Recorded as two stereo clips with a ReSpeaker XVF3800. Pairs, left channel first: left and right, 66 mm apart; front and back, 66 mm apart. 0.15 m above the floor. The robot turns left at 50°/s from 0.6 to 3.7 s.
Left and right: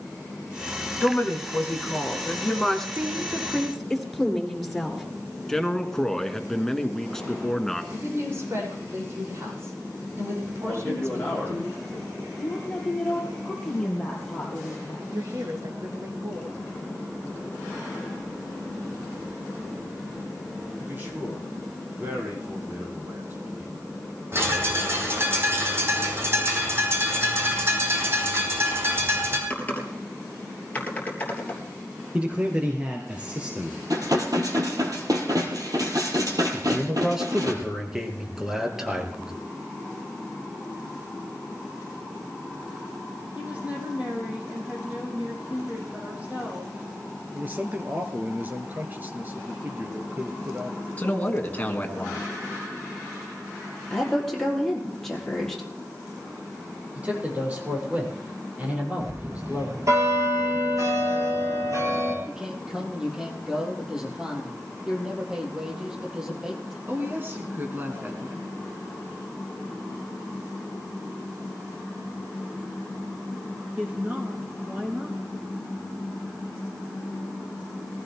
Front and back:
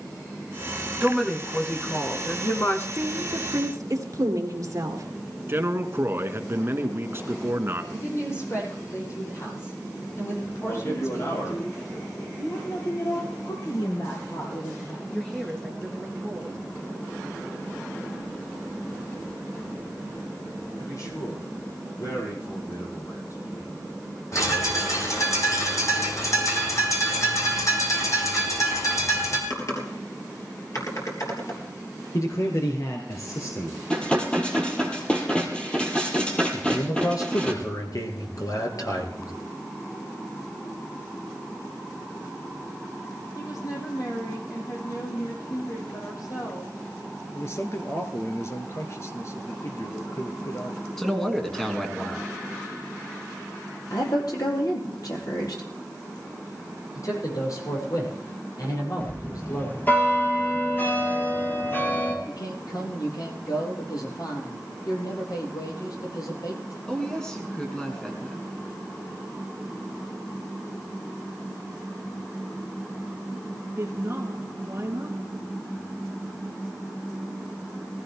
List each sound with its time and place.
1.0 s a woman speaking: 100° left, 1.4 m; by 2.9 s 10° left, 1.4 m
3.0 s a woman speaking: 140° right, 2 m; by 5.0 s 175° right, 2 m
5.5 s a man speaking: 170° left, 1.3 m
7.9 s a woman speaking: 40° right, 7 m
10.7 s a man speaking: 10° left, 8.5 m
12.4 s a woman speaking: 10° left, 3.5 m
15.1 s a woman speaking: 75° right, 3 m
20.8 s a man speaking: 30° right, 6 m
24.3 s a bird: 40° right, 4 m
29.5 s typing on a keyboard: 25° left, 3 m
32.1 s a man speaking: 25° right, 2.5 m
33.9 s dishes clattering: 75° right, 3 m
36.5 s a man speaking: 10° right, 3 m
43.4 s a woman speaking: 25° right, 5.5 m
47.3 s a man speaking: 35° right, 2 m
51.0 s a man speaking: 75° left, 1.6 m
53.9 s a woman speaking: 5° left, 5 m
57.0 s a man speaking: 25° right, 6 m
59.0 s a bell: 60° right, 3.5 m
62.2 s a man speaking: 10° right, 4.5 m
66.9 s a woman speaking: 70° right, 1.7 m
73.8 s a woman speaking: 145° right, 2.5 m